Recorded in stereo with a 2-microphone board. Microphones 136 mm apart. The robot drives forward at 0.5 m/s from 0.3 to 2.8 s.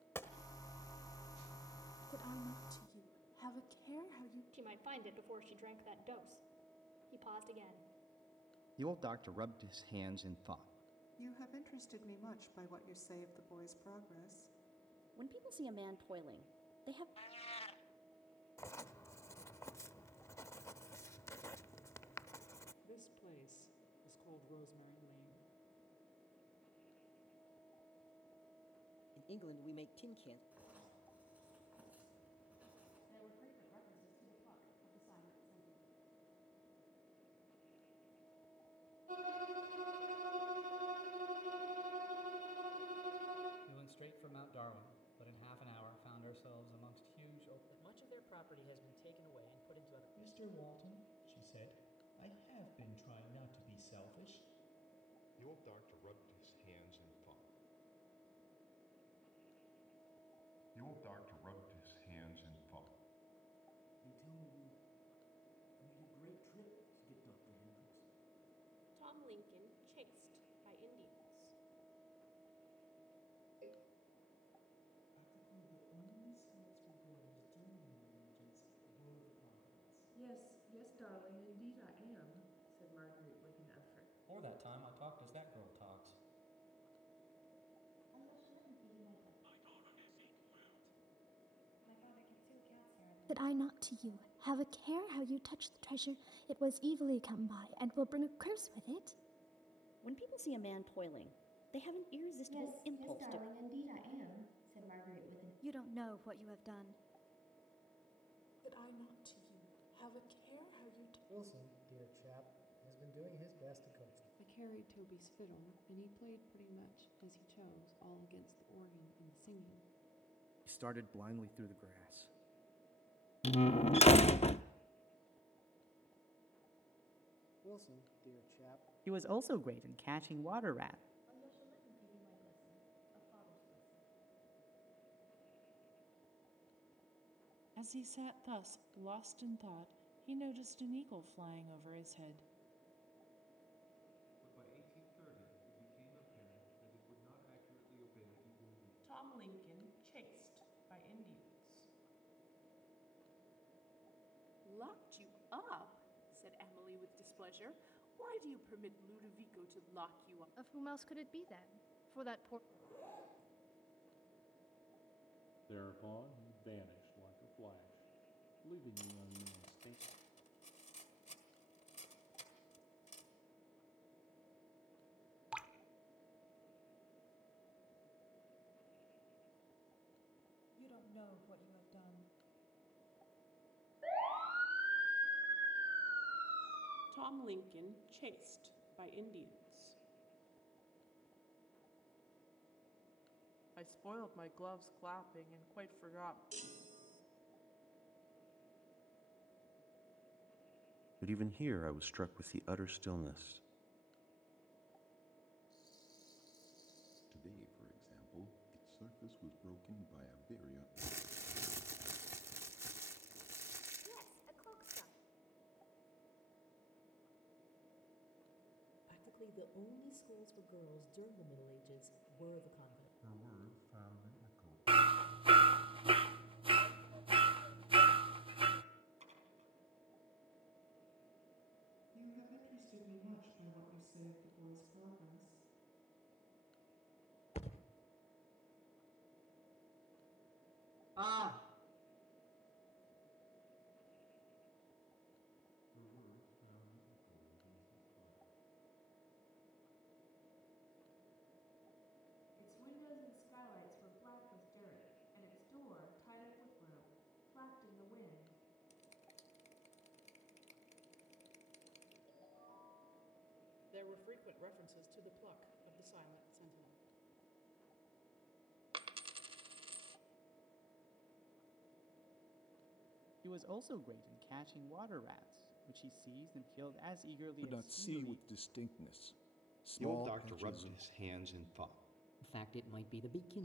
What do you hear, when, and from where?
0.1 s a gunshot: 20° left (ahead or behind), 1.4 m
2.1 s a woman speaking: 35° left (ahead or behind), 1.4 m; by 4.4 s 30° left (ahead or behind), 1.6 m
4.5 s a woman speaking: 60° right (ahead or behind), 1.9 m
8.8 s a man speaking: 35° right (ahead or behind), 0.7 m
11.2 s a woman speaking: 25° left (ahead or behind), 1.7 m
15.2 s a woman speaking: 35° right (ahead or behind), 1.0 m
17.2 s a cat meowing: 45° left (ahead or behind), 0.6 m
18.6 s writing: 20° left (ahead or behind), 0.5 m
22.8 s a woman speaking: 65° left (ahead or behind), 1.9 m
29.2 s a man speaking: 45° left (ahead or behind), 0.9 m
30.5 s writing: 10° right (ahead or behind), 8 m
33.1 s a woman speaking: 15° left (ahead or behind), 6 m
39.1 s a violin: 80° right, 4 m
43.7 s a man speaking: 50° left (ahead or behind), 2.5 m
47.7 s a man speaking: 40° left (ahead or behind), 2.5 m
50.2 s a man speaking: 60° left (ahead or behind), 3.5 m
55.4 s a man speaking: 65° left (ahead or behind), 2.5 m
60.8 s a man speaking: 15° left (ahead or behind), 5.5 m
64.0 s a man speaking: 20° left (ahead or behind), 6.5 m
69.0 s a woman speaking: 60° right (ahead or behind), 2 m
73.6 s a cowbell: 75° right (ahead or behind), 2 m
75.1 s a woman speaking: 55° left (ahead or behind), 5 m
80.2 s a woman speaking: centre (ahead or behind), 9 m
84.3 s a man speaking: 60° right (ahead or behind), 4 m
88.1 s a woman speaking: 50° right (ahead or behind), 6 m
89.4 s whispering: 45° right (ahead or behind), 1.2 m
91.8 s a woman speaking: 80° left, 3.5 m
93.3 s a woman speaking: 30° right (ahead or behind), 0.5 m
100.0 s a woman speaking: 55° left (ahead or behind), 1.0 m
102.5 s a woman speaking: 80° right, 7 m
105.6 s a woman speaking: 5° right (ahead or behind), 0.8 m
108.6 s a woman speaking: 40° left (ahead or behind), 2.5 m
111.3 s a man speaking: 25° right (ahead or behind), 3.5 m
114.4 s a woman speaking: 70° left (ahead or behind), 1.2 m
120.7 s a man speaking: 15° right (ahead or behind), 0.5 m
123.4 s a door slam: 50° left (ahead or behind), 0.6 m
127.6 s a man speaking: 20° left (ahead or behind), 1.3 m
129.1 s a man speaking: 15° right (ahead or behind), 0.6 m
131.3 s a woman speaking: 10° right (ahead or behind), 4 m
137.8 s a woman speaking: 55° right (ahead or behind), 0.9 m
144.4 s a man speaking: 5° right (ahead or behind), 8.5 m
149.0 s a woman speaking: 5° left (ahead or behind), 5 m
154.7 s a woman speaking: 15° right (ahead or behind), 1.5 m
160.6 s a woman speaking: 5° left (ahead or behind), 0.5 m
162.7 s a zipper: 15° left (ahead or behind), 6 m
165.7 s a man speaking: 40° left (ahead or behind), 1.5 m
169.0 s cutlery clinking: 60° left (ahead or behind), 1.8 m
175.5 s dripping: 10° right (ahead or behind), 0.8 m
180.8 s a woman speaking: 50° left (ahead or behind), 3.5 m
184.0 s a siren: 5° right (ahead or behind), 8 m; by 187.0 s 20° right (ahead or behind), 10 m
187.1 s a woman speaking: 50° right (ahead or behind), 1.6 m
193.8 s a woman speaking: 10° left (ahead or behind), 1.2 m
196.5 s a chime: 70° right (ahead or behind), 1.4 m
201.2 s a man speaking: 15° right (ahead or behind), 0.6 m
205.7 s a rattle: 30° left (ahead or behind), 9 m
207.3 s a man speaking: centre (ahead or behind), 1.3 m
211.0 s crumpling: 20° right (ahead or behind), 0.9 m
214.0 s a woman speaking: 20° left (ahead or behind), 3 m
219.1 s a woman speaking: 75° left (ahead or behind), 1.8 m
223.2 s a man speaking: 25° right (ahead or behind), 3.5 m
224.9 s hammering: 40° right (ahead or behind), 0.5 m
229.2 s dishes clattering: 55° right (ahead or behind), 4 m
232.1 s a woman speaking: 60° right (ahead or behind), 9 m
237.6 s a thud: 55° left (ahead or behind), 1.0 m
241.2 s a scream: 35° right (ahead or behind), 1.0 m
245.9 s a man speaking: 60° left (ahead or behind), 8.5 m
252.6 s a woman speaking: 25° left (ahead or behind), 7 m
258.9 s a finger snap: 55° left (ahead or behind), 1.4 m
262.3 s a ringtone: 40° left (ahead or behind), 8.5 m
263.9 s a woman speaking: 75° right (ahead or behind), 2.5 m
268.9 s a dropped coin: 40° right (ahead or behind), 0.6 m
273.4 s a man speaking: 35° right (ahead or behind), 0.7 m
277.6 s a man speaking: 45° left (ahead or behind), 0.6 m
280.0 s a man speaking: 55° right (ahead or behind), 1.5 m
282.4 s a man speaking: 45° left (ahead or behind), 1.3 m